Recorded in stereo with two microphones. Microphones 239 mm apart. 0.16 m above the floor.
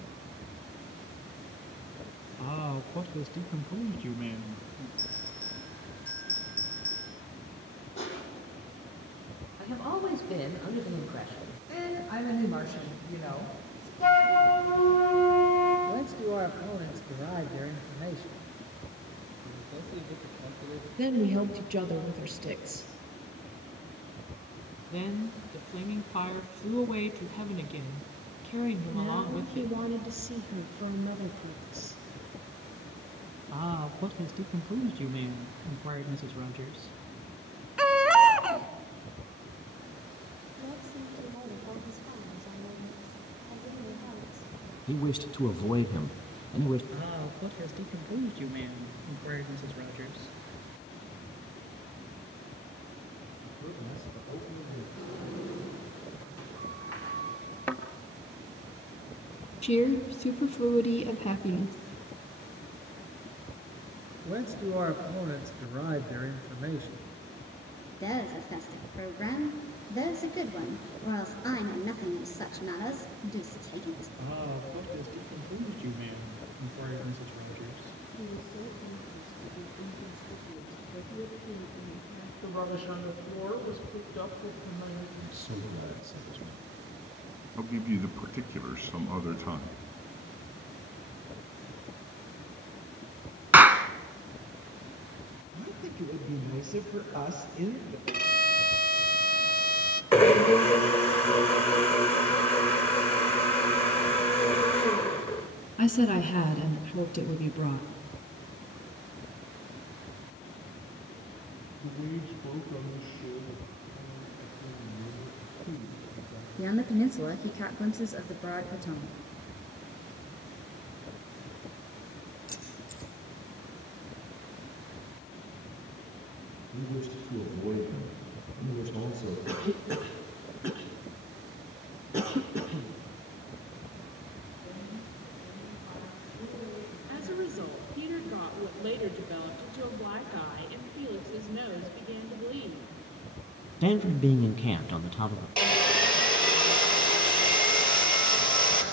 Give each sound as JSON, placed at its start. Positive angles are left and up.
{"t": 2.4, "sound": "a man speaking", "side_deg": 30, "distance_m": 1.3}
{"t": 5.0, "sound": "a bell", "side_deg": 5, "distance_m": 1.5}
{"t": 8.0, "sound": "crushing", "side_deg": 55, "distance_m": 7.5}
{"t": 9.6, "sound": "a man speaking", "side_deg": 75, "distance_m": 5.5}
{"t": 11.7, "sound": "a woman speaking", "side_deg": 75, "distance_m": 8.5}
{"t": 14.0, "sound": "a flute", "side_deg": 30, "distance_m": 6.0}
{"t": 15.9, "sound": "a man speaking", "side_deg": -15, "distance_m": 3.0}
{"t": 19.4, "sound": "a man speaking", "side_deg": -25, "distance_m": 4.5}
{"t": 21.0, "sound": "a woman speaking", "side_deg": -40, "distance_m": 3.0}
{"t": 24.9, "sound": "a woman speaking", "side_deg": 30, "distance_m": 1.3}
{"t": 28.9, "sound": "a woman speaking", "side_deg": -30, "distance_m": 2.0}
{"t": 33.5, "sound": "a man speaking", "side_deg": -25, "distance_m": 1.2}
{"t": 37.8, "sound": "a baby crying", "side_deg": -5, "distance_m": 0.6}
{"t": 40.6, "sound": "a woman speaking", "side_deg": -15, "distance_m": 5.5}
{"t": 44.9, "sound": "a man speaking", "side_deg": 20, "distance_m": 1.1}
{"t": 46.9, "sound": "a man speaking", "side_deg": -45, "distance_m": 2.0}
{"t": 53.4, "sound": "a man speaking", "side_deg": 55, "distance_m": 7.5}
{"t": 55.0, "sound": "a sliding door", "side_deg": 80, "distance_m": 9.5}
{"t": 57.7, "sound": "a thud", "side_deg": 10, "distance_m": 1.3}
{"t": 59.6, "sound": "a woman speaking", "side_deg": 30, "distance_m": 1.3}
{"t": 64.2, "sound": "a man speaking", "side_deg": -10, "distance_m": 3.0}
{"t": 68.0, "sound": "a woman speaking", "side_deg": 15, "distance_m": 3.5}
{"t": 74.2, "sound": "a man speaking", "side_deg": -50, "distance_m": 4.0}
{"t": 78.2, "sound": "a woman speaking", "side_deg": 35, "distance_m": 3.0}
{"t": 82.4, "sound": "a woman speaking", "side_deg": 75, "distance_m": 5.0}
{"t": 85.2, "sound": "a man speaking", "side_deg": -60, "distance_m": 5.0}
{"t": 87.6, "sound": "a man speaking", "side_deg": -10, "distance_m": 1.4}
{"t": 93.5, "sound": "a clap", "side_deg": -10, "distance_m": 1.0}
{"t": 95.5, "sound": "a woman speaking", "side_deg": -35, "distance_m": 4.5}
{"t": 98.1, "sound": "a violin", "side_deg": -35, "distance_m": 0.7}
{"t": 100.1, "sound": "a blender", "side_deg": 25, "distance_m": 2.5}
{"t": 105.8, "sound": "a woman speaking", "side_deg": 35, "distance_m": 2.0}
{"t": 111.8, "sound": "a man speaking", "side_deg": 60, "distance_m": 3.5}
{"t": 116.6, "sound": "a woman speaking", "side_deg": 10, "distance_m": 2.0}
{"t": 122.5, "sound": "keys jangling", "side_deg": 35, "distance_m": 3.5}
{"t": 126.7, "sound": "a man speaking", "side_deg": 50, "distance_m": 9.5}
{"t": 129.4, "sound": "a cough", "side_deg": -10, "distance_m": 6.0}
{"t": 134.6, "sound": "a woman speaking", "side_deg": 55, "distance_m": 7.5}
{"t": 137.1, "sound": "a woman speaking", "side_deg": -60, "distance_m": 3.5}
{"t": 143.8, "sound": "a man speaking", "side_deg": 30, "distance_m": 1.2}
{"t": 145.6, "sound": "sawing", "side_deg": 40, "distance_m": 4.5}